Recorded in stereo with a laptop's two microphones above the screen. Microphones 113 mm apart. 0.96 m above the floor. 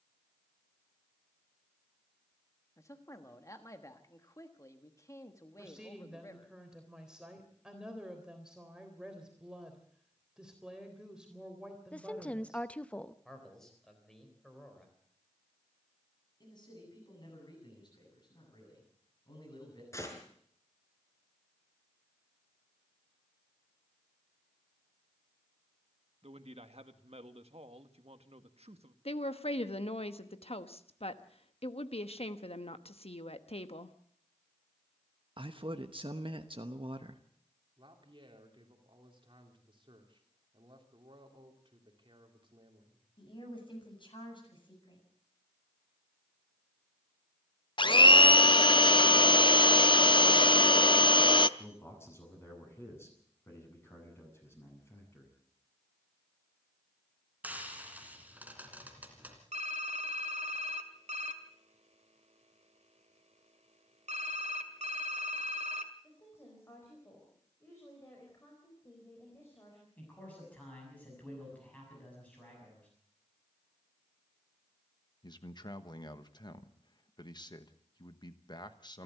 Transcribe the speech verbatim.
I took my load at my back and quickly we came to wade over Perceiving the that the river. current of my sight, another of them saw I red as blood, display a goose more white than The symptoms are buttermilks. twofold. Marvels of the Aurora. In the city, people never read the newspapers, not really. Only little bits of them. Though indeed I haven't meddled at all, if you want to know the truth of... They were afraid of the noise of the toasts, but it would be a shame for them not to see you at table. I footed some minutes on the water. Lapierre gave up all his time to the search and left the royal oak to the care of its landlady. The heir was simply charged with the secret. Those boxes over there were his, ready to be carted out to his manufactory. The symptoms are twofold. Usually there is constant sneezing and discharge. In course of time, this had dwindled to half a dozen stragglers. He's been traveling out of town, but he said he would be back some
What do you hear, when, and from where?
2.8 s a man speaking: 25° left (ahead or behind), 1.3 m
5.6 s a woman speaking: 5° right (ahead or behind), 3.5 m
11.9 s a woman speaking: 10° left (ahead or behind), 0.6 m
13.2 s a man speaking: 5° left (ahead or behind), 3.5 m
16.4 s a man speaking: 40° left (ahead or behind), 9 m
19.9 s a gunshot: 25° left (ahead or behind), 5.5 m
26.2 s a man speaking: 65° right (ahead or behind), 1.6 m
29.1 s a woman speaking: 60° left (ahead or behind), 1.1 m
35.4 s a man speaking: 50° right (ahead or behind), 1.0 m
37.8 s a man speaking: 45° right (ahead or behind), 3 m
43.2 s a woman speaking: 45° left (ahead or behind), 7.5 m
47.8 s a blender: 45° left (ahead or behind), 0.6 m
51.6 s a man speaking: 20° left (ahead or behind), 8.5 m
57.4 s frying: 15° right (ahead or behind), 2.5 m
59.5 s typing on a keyboard: 80° right, 1.8 m
66.0 s a woman speaking: 25° left (ahead or behind), 5 m
70.0 s a man speaking: 15° left (ahead or behind), 6.5 m
75.2 s a man speaking: 40° left (ahead or behind), 1.2 m